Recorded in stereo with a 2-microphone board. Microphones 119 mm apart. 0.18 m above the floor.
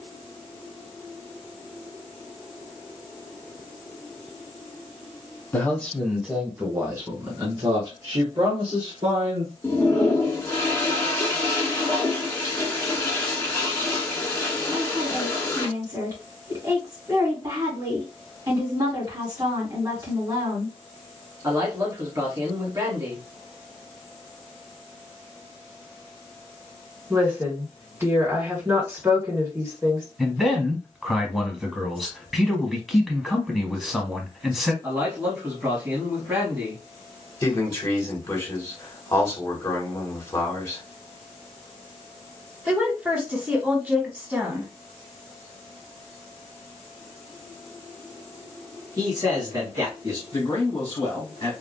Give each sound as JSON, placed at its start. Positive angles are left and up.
{"t": 5.5, "sound": "a man speaking", "side_deg": 15, "distance_m": 1.0}
{"t": 9.6, "sound": "a toilet flushing", "side_deg": 20, "distance_m": 1.1}
{"t": 14.7, "sound": "a woman speaking", "side_deg": -35, "distance_m": 1.5}
{"t": 21.4, "sound": "a man speaking", "side_deg": -30, "distance_m": 1.4}
{"t": 27.1, "sound": "a woman speaking", "side_deg": -20, "distance_m": 1.6}
{"t": 30.2, "sound": "a man speaking", "side_deg": -5, "distance_m": 1.1}
{"t": 34.8, "sound": "a man speaking", "side_deg": -25, "distance_m": 1.2}
{"t": 37.4, "sound": "a man speaking", "side_deg": 25, "distance_m": 1.3}
{"t": 42.7, "sound": "a woman speaking", "side_deg": -15, "distance_m": 1.1}
{"t": 49.0, "sound": "a man speaking", "side_deg": -35, "distance_m": 1.7}
{"t": 50.3, "sound": "a man speaking", "side_deg": 20, "distance_m": 1.4}